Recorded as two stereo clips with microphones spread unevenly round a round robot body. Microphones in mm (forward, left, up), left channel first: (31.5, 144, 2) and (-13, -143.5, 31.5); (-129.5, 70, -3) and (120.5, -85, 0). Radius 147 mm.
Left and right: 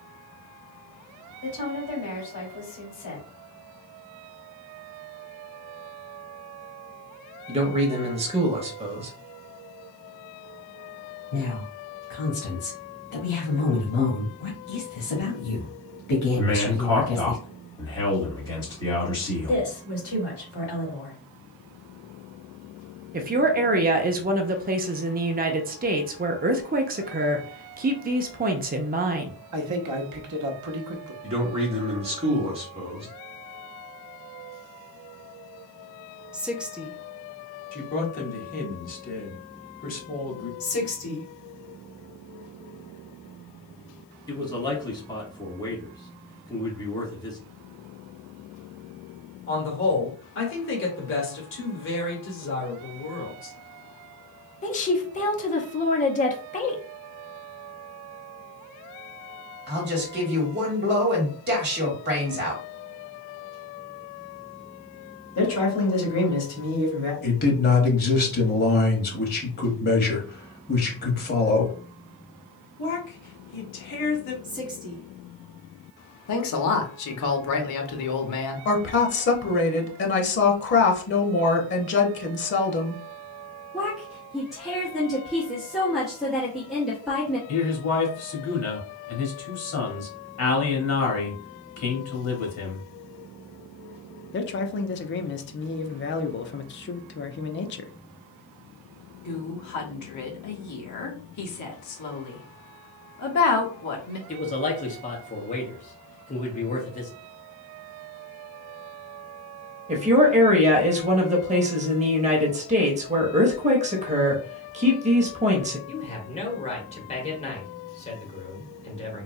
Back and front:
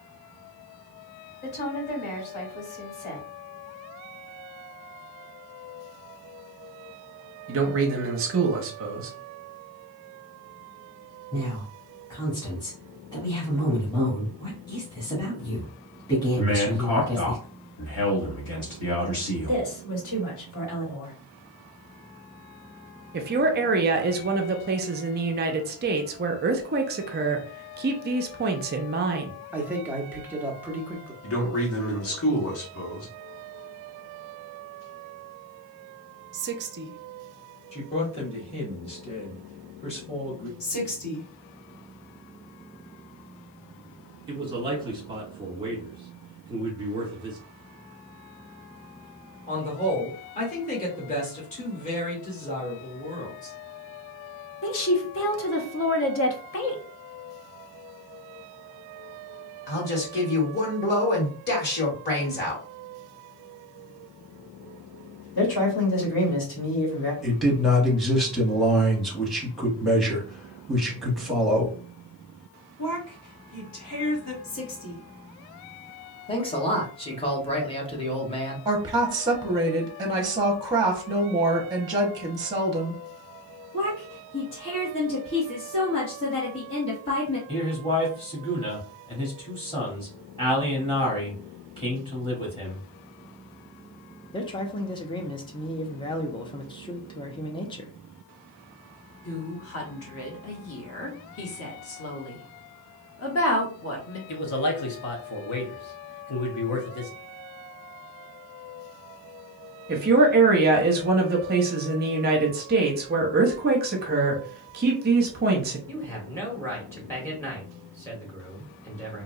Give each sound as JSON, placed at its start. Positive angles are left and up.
{"t": 1.4, "sound": "a woman speaking", "azimuth_deg": 90, "distance_m": 2.5}
{"t": 7.5, "sound": "a man speaking", "azimuth_deg": -30, "distance_m": 0.8}
{"t": 11.3, "sound": "a woman speaking", "azimuth_deg": 75, "distance_m": 1.4}
{"t": 16.4, "sound": "a man speaking", "azimuth_deg": 155, "distance_m": 1.9}
{"t": 19.5, "sound": "a woman speaking", "azimuth_deg": 125, "distance_m": 2.5}
{"t": 23.1, "sound": "a woman speaking", "azimuth_deg": -55, "distance_m": 0.5}
{"t": 29.5, "sound": "a man speaking", "azimuth_deg": -115, "distance_m": 0.8}
{"t": 31.2, "sound": "a man speaking", "azimuth_deg": -170, "distance_m": 1.4}
{"t": 36.3, "sound": "a woman speaking", "azimuth_deg": -5, "distance_m": 0.5}
{"t": 37.7, "sound": "a man speaking", "azimuth_deg": 95, "distance_m": 1.0}
{"t": 40.6, "sound": "a woman speaking", "azimuth_deg": 110, "distance_m": 2.0}
{"t": 44.3, "sound": "a man speaking", "azimuth_deg": 30, "distance_m": 1.2}
{"t": 49.5, "sound": "a man speaking", "azimuth_deg": 90, "distance_m": 1.5}
{"t": 54.6, "sound": "a woman speaking", "azimuth_deg": 130, "distance_m": 0.7}
{"t": 59.7, "sound": "a man speaking", "azimuth_deg": -155, "distance_m": 1.6}
{"t": 65.3, "sound": "a man speaking", "azimuth_deg": 115, "distance_m": 2.0}
{"t": 67.2, "sound": "a man speaking", "azimuth_deg": 60, "distance_m": 1.2}
{"t": 72.8, "sound": "a woman speaking", "azimuth_deg": 110, "distance_m": 1.7}
{"t": 74.4, "sound": "a woman speaking", "azimuth_deg": -175, "distance_m": 1.2}
{"t": 76.3, "sound": "a man speaking", "azimuth_deg": 80, "distance_m": 1.0}
{"t": 78.7, "sound": "a woman speaking", "azimuth_deg": 45, "distance_m": 0.8}
{"t": 83.7, "sound": "a woman speaking", "azimuth_deg": 165, "distance_m": 1.2}
{"t": 87.5, "sound": "a man speaking", "azimuth_deg": 80, "distance_m": 1.6}
{"t": 94.3, "sound": "a man speaking", "azimuth_deg": 80, "distance_m": 0.5}
{"t": 99.2, "sound": "a woman speaking", "azimuth_deg": 105, "distance_m": 1.2}
{"t": 104.3, "sound": "a man speaking", "azimuth_deg": 140, "distance_m": 1.0}
{"t": 109.9, "sound": "a woman speaking", "azimuth_deg": -45, "distance_m": 0.9}
{"t": 115.9, "sound": "a man speaking", "azimuth_deg": 75, "distance_m": 1.2}